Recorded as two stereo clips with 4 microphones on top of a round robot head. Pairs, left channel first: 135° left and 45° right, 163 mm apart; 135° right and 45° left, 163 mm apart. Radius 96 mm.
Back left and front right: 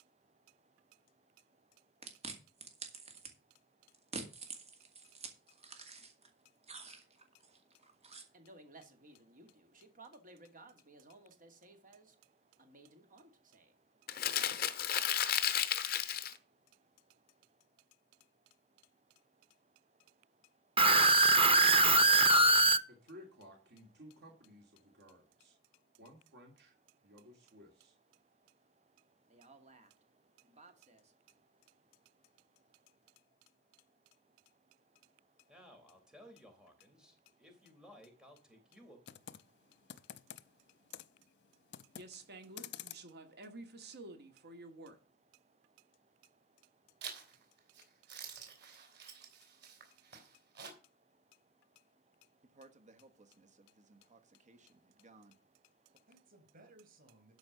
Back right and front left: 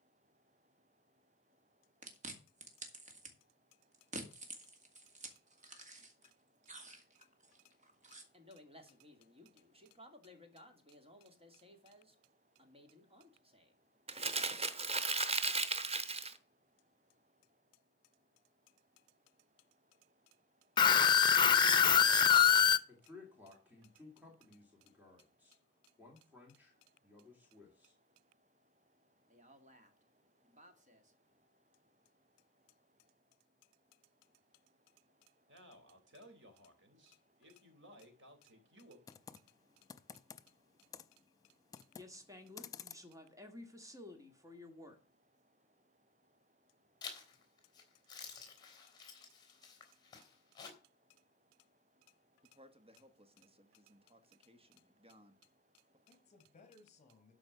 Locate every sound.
2.0 s chewing: 5° left, 2 m
8.3 s a man speaking: 10° right, 2.5 m
14.1 s crumpling: 100° left, 0.9 m
20.8 s a scream: 85° right, 0.9 m
22.9 s a man speaking: 35° right, 2.5 m
29.3 s a man speaking: straight ahead, 2 m
35.5 s a man speaking: 40° left, 3.5 m
39.1 s typing on a keyboard: 155° left, 0.6 m
42.0 s a woman speaking: 25° right, 1.8 m
47.0 s a zipper: 65° right, 3.5 m
52.4 s a man speaking: 5° right, 1.3 m
56.1 s a man speaking: 85° right, 4.5 m